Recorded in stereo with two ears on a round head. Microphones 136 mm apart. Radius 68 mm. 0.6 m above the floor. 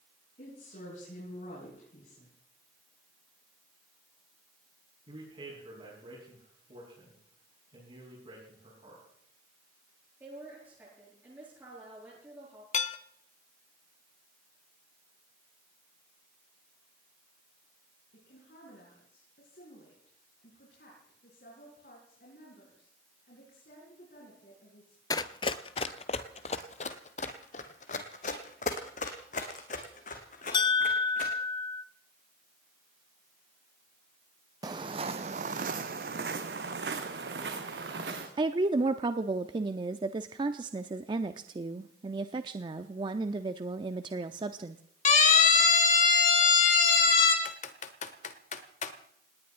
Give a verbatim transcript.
It serves him right, he said. He repaid her by breaking her fortune and nearly breaking her heart. They were expected, and Miss Carlyle went through the hall. It can harmonize, assimilate, and protect the several parts and members, and extend the benefit of its... I agree the more probable opinion is that this consciousness is annexed to, and the affection of, one individual immaterial substance.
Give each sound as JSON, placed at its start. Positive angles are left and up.
{"t": 0.4, "sound": "a woman speaking", "side_deg": 55, "distance_m": 7.0}
{"t": 5.1, "sound": "a man speaking", "side_deg": -35, "distance_m": 6.5}
{"t": 10.2, "sound": "a woman speaking", "side_deg": -15, "distance_m": 10.0}
{"t": 12.7, "sound": "dishes clattering", "side_deg": 45, "distance_m": 0.9}
{"t": 18.1, "sound": "a woman speaking", "side_deg": 70, "distance_m": 6.5}
{"t": 25.1, "sound": "running footsteps", "side_deg": 25, "distance_m": 0.7}
{"t": 30.5, "sound": "a bell", "side_deg": 30, "distance_m": 0.8}
{"t": 34.6, "sound": "footsteps", "side_deg": -25, "distance_m": 1.5}
{"t": 38.4, "sound": "a woman speaking", "side_deg": -30, "distance_m": 0.7}
{"t": 45.0, "sound": "a siren", "side_deg": 50, "distance_m": 2.5}
{"t": 47.5, "sound": "typing on a keyboard", "side_deg": 50, "distance_m": 1.3}